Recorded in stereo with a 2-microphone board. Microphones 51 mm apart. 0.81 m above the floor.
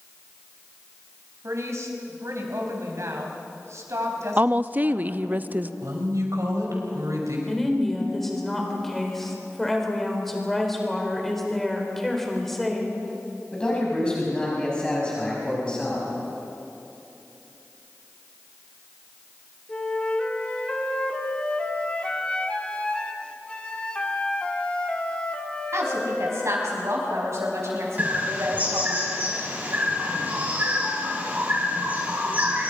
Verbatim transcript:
Bernice, grinning openly now, stopped. Almost daily he risked his lung, you call it, or a deep? In India, this is not the case, for every ounce of rice water is there carefully saved. But Doctor Bruce was not yet satisfied for himself. I also think that stocks and wallflowers are much handsome than the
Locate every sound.
1.4 s a woman speaking: 65° right (ahead or behind), 4 m
4.4 s a woman speaking: 35° right (ahead or behind), 0.6 m
5.8 s a woman speaking: 75° right (ahead or behind), 5 m
7.5 s a woman speaking: 5° left (ahead or behind), 4 m
13.5 s a man speaking: 15° left (ahead or behind), 6.5 m
19.7 s a flute: 25° left (ahead or behind), 1.7 m
25.7 s a woman speaking: 60° right (ahead or behind), 5.5 m
28.0 s a bird: 30° right (ahead or behind), 5 m